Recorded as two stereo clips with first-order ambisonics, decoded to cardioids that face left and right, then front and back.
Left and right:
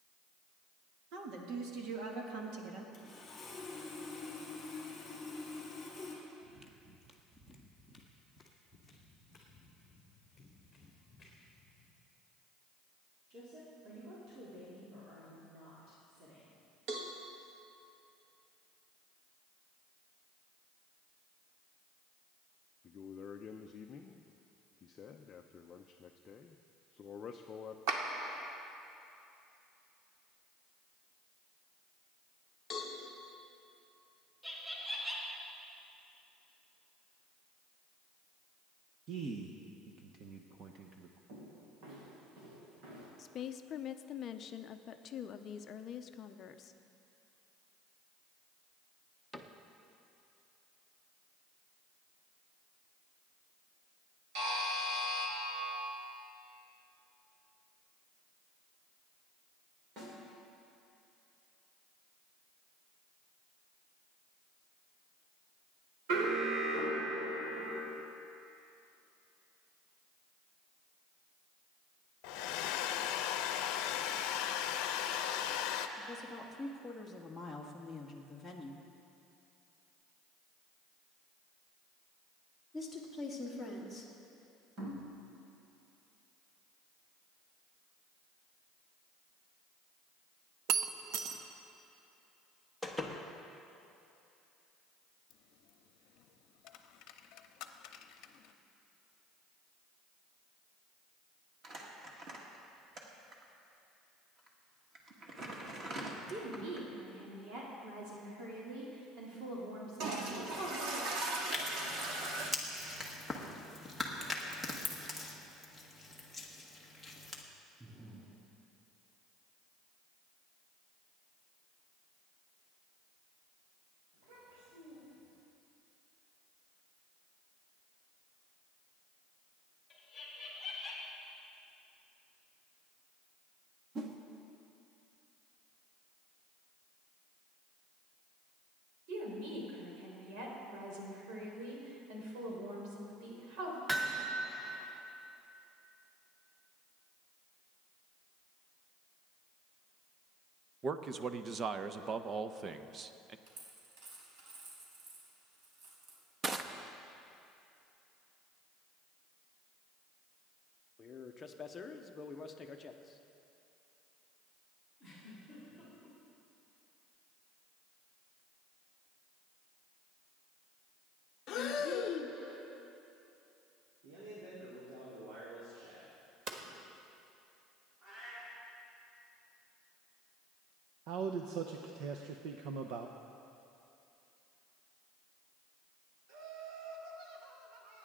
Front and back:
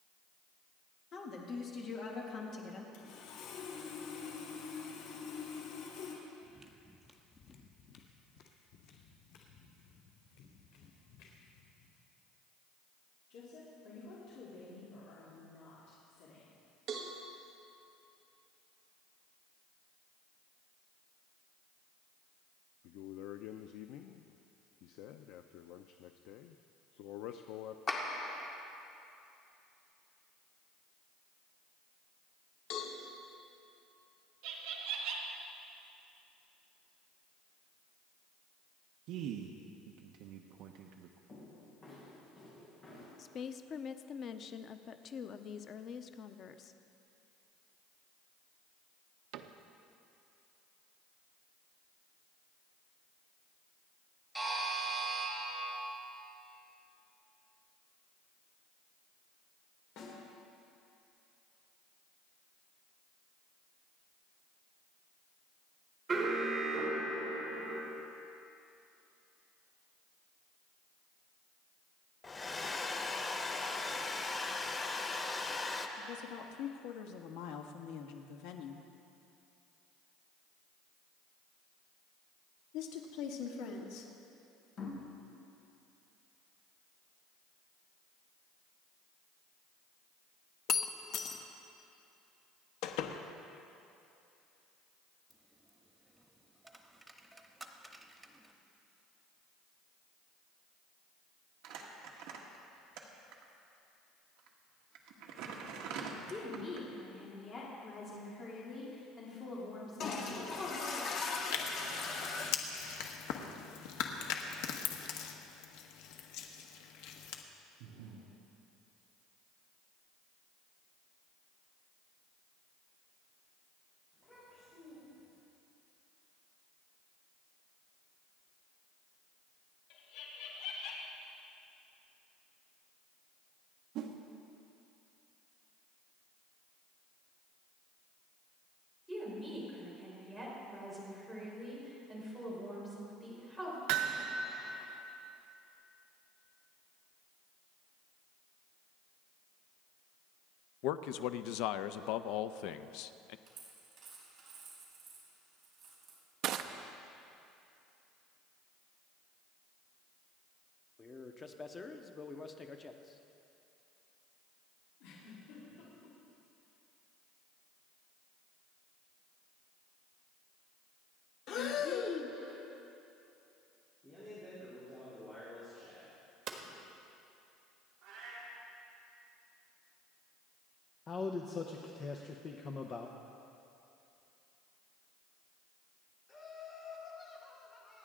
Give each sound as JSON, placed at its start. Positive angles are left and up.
{"t": 1.1, "sound": "a woman speaking", "azimuth_deg": -60, "distance_m": 2.0}
{"t": 2.9, "sound": "sawing", "azimuth_deg": 20, "distance_m": 4.5}
{"t": 6.4, "sound": "footsteps", "azimuth_deg": -145, "distance_m": 1.3}
{"t": 13.3, "sound": "a woman speaking", "azimuth_deg": -35, "distance_m": 3.0}
{"t": 16.9, "sound": "a cowbell", "azimuth_deg": -130, "distance_m": 1.8}
{"t": 22.8, "sound": "a man speaking", "azimuth_deg": 25, "distance_m": 0.5}
{"t": 27.9, "sound": "a clap", "azimuth_deg": -70, "distance_m": 2.0}
{"t": 32.7, "sound": "a cowbell", "azimuth_deg": 15, "distance_m": 2.5}
{"t": 34.4, "sound": "laughter", "azimuth_deg": -170, "distance_m": 3.0}
{"t": 39.1, "sound": "a man speaking", "azimuth_deg": -145, "distance_m": 0.8}
{"t": 41.3, "sound": "footsteps", "azimuth_deg": -65, "distance_m": 5.0}
{"t": 43.2, "sound": "a woman speaking", "azimuth_deg": 45, "distance_m": 0.6}
{"t": 49.3, "sound": "a cupboard door", "azimuth_deg": -170, "distance_m": 0.8}
{"t": 54.4, "sound": "a buzzer", "azimuth_deg": -90, "distance_m": 3.0}
{"t": 60.0, "sound": "a snare drum", "azimuth_deg": -30, "distance_m": 4.0}
{"t": 66.1, "sound": "an alarm", "azimuth_deg": -110, "distance_m": 3.5}
{"t": 72.2, "sound": "a hair dryer", "azimuth_deg": 75, "distance_m": 0.7}
{"t": 76.0, "sound": "a woman speaking", "azimuth_deg": 0, "distance_m": 1.5}
{"t": 82.7, "sound": "a woman speaking", "azimuth_deg": -5, "distance_m": 2.0}
{"t": 84.8, "sound": "knocking", "azimuth_deg": -45, "distance_m": 5.5}
{"t": 90.7, "sound": "breaking glass", "azimuth_deg": -55, "distance_m": 0.7}
{"t": 92.8, "sound": "a door slam", "azimuth_deg": -5, "distance_m": 1.0}
{"t": 95.3, "sound": "a dropped coin", "azimuth_deg": 100, "distance_m": 0.8}
{"t": 101.6, "sound": "crumpling", "azimuth_deg": -150, "distance_m": 1.7}
{"t": 106.3, "sound": "a woman speaking", "azimuth_deg": -60, "distance_m": 3.0}
{"t": 110.0, "sound": "a toilet flushing", "azimuth_deg": -50, "distance_m": 1.9}
{"t": 111.5, "sound": "tearing paper", "azimuth_deg": -5, "distance_m": 1.4}
{"t": 117.8, "sound": "breathing", "azimuth_deg": -170, "distance_m": 5.0}
{"t": 124.1, "sound": "a child speaking", "azimuth_deg": -80, "distance_m": 4.0}
{"t": 129.9, "sound": "laughter", "azimuth_deg": 15, "distance_m": 4.5}
{"t": 133.9, "sound": "a whoosh", "azimuth_deg": -145, "distance_m": 1.3}
{"t": 139.1, "sound": "a woman speaking", "azimuth_deg": -90, "distance_m": 4.0}
{"t": 143.9, "sound": "hammering", "azimuth_deg": -170, "distance_m": 2.5}
{"t": 150.8, "sound": "a man speaking", "azimuth_deg": -25, "distance_m": 0.5}
{"t": 153.5, "sound": "a dropped coin", "azimuth_deg": -115, "distance_m": 3.5}
{"t": 156.4, "sound": "crushing", "azimuth_deg": -155, "distance_m": 0.6}
{"t": 161.0, "sound": "a man speaking", "azimuth_deg": 50, "distance_m": 0.7}
{"t": 165.0, "sound": "a giggle", "azimuth_deg": -10, "distance_m": 6.0}
{"t": 171.5, "sound": "breathing", "azimuth_deg": 45, "distance_m": 0.8}
{"t": 174.0, "sound": "a man speaking", "azimuth_deg": -80, "distance_m": 3.5}
{"t": 176.5, "sound": "hammering", "azimuth_deg": -135, "distance_m": 1.4}
{"t": 178.0, "sound": "a cat meowing", "azimuth_deg": -140, "distance_m": 4.5}
{"t": 181.1, "sound": "a man speaking", "azimuth_deg": -65, "distance_m": 0.8}
{"t": 186.3, "sound": "laughter", "azimuth_deg": -70, "distance_m": 2.0}